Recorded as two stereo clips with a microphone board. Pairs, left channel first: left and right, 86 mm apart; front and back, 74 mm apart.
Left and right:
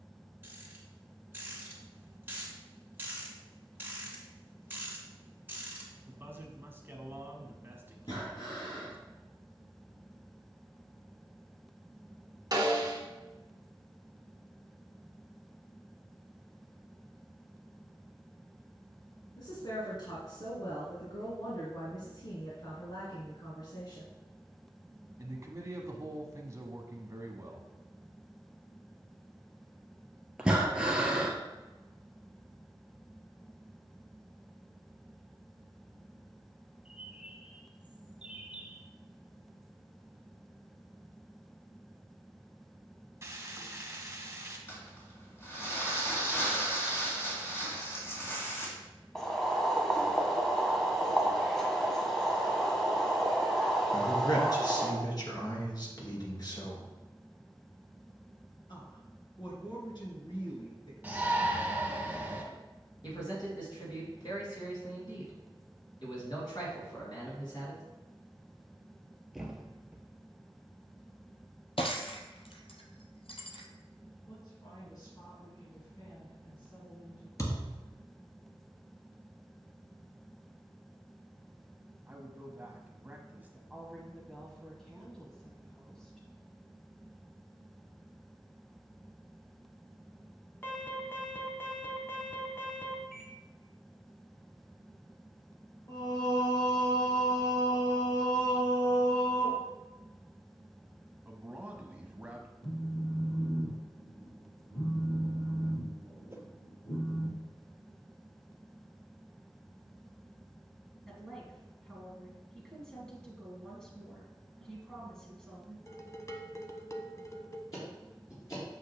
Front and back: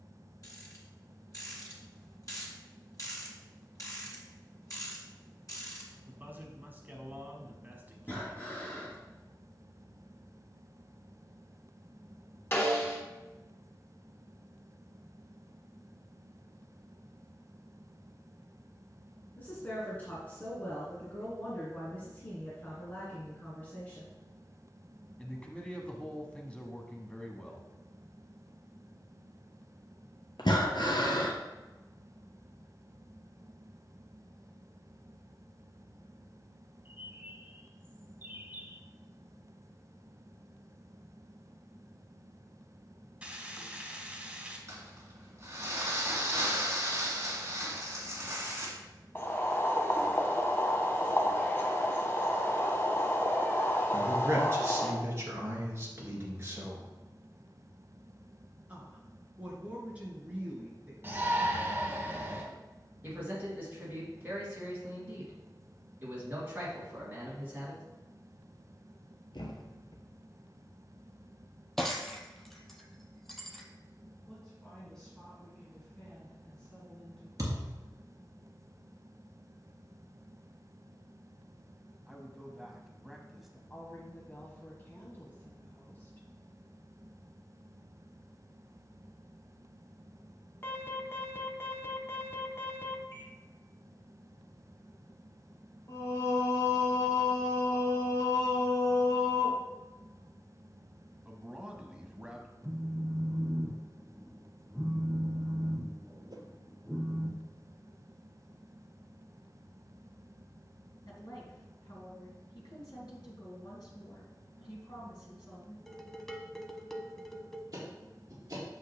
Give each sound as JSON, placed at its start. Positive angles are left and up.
{"t": 0.4, "sound": "a rattle", "azimuth_deg": -25, "distance_m": 2.5}
{"t": 6.1, "sound": "a man speaking", "azimuth_deg": -135, "distance_m": 1.2}
{"t": 8.1, "sound": "breathing", "azimuth_deg": 60, "distance_m": 3.5}
{"t": 12.5, "sound": "a snare drum", "azimuth_deg": -55, "distance_m": 2.0}
{"t": 19.4, "sound": "a woman speaking", "azimuth_deg": 60, "distance_m": 1.9}
{"t": 25.2, "sound": "a man speaking", "azimuth_deg": -65, "distance_m": 1.2}
{"t": 30.4, "sound": "breathing", "azimuth_deg": -10, "distance_m": 1.1}
{"t": 36.9, "sound": "a bird", "azimuth_deg": -150, "distance_m": 0.8}
{"t": 43.2, "sound": "frying", "azimuth_deg": -115, "distance_m": 1.6}
{"t": 44.7, "sound": "crumpling", "azimuth_deg": 145, "distance_m": 2.5}
{"t": 49.1, "sound": "boiling", "azimuth_deg": 10, "distance_m": 1.2}
{"t": 53.9, "sound": "a man speaking", "azimuth_deg": 130, "distance_m": 2.5}
{"t": 58.7, "sound": "a woman speaking", "azimuth_deg": 110, "distance_m": 3.0}
{"t": 61.0, "sound": "a shout", "azimuth_deg": -145, "distance_m": 1.8}
{"t": 63.0, "sound": "a man speaking", "azimuth_deg": 120, "distance_m": 3.0}
{"t": 69.3, "sound": "a thud", "azimuth_deg": 0, "distance_m": 1.1}
{"t": 71.8, "sound": "breaking glass", "azimuth_deg": 85, "distance_m": 1.0}
{"t": 74.3, "sound": "a woman speaking", "azimuth_deg": 80, "distance_m": 2.0}
{"t": 77.4, "sound": "a thud", "azimuth_deg": 145, "distance_m": 2.0}
{"t": 82.1, "sound": "a man speaking", "azimuth_deg": -95, "distance_m": 1.1}
{"t": 83.7, "sound": "a woman speaking", "azimuth_deg": 15, "distance_m": 1.2}
{"t": 90.6, "sound": "an alarm", "azimuth_deg": 35, "distance_m": 1.1}
{"t": 93.1, "sound": "a microwave", "azimuth_deg": 15, "distance_m": 2.5}
{"t": 95.9, "sound": "singing", "azimuth_deg": 45, "distance_m": 2.5}
{"t": 101.2, "sound": "a man speaking", "azimuth_deg": -130, "distance_m": 1.0}
{"t": 102.6, "sound": "a phone buzzing", "azimuth_deg": 85, "distance_m": 2.0}
{"t": 106.3, "sound": "a whoosh", "azimuth_deg": -150, "distance_m": 0.8}
{"t": 111.1, "sound": "a woman speaking", "azimuth_deg": 10, "distance_m": 3.0}
{"t": 115.9, "sound": "dishes clattering", "azimuth_deg": 80, "distance_m": 0.8}
{"t": 117.7, "sound": "ticking", "azimuth_deg": 140, "distance_m": 3.5}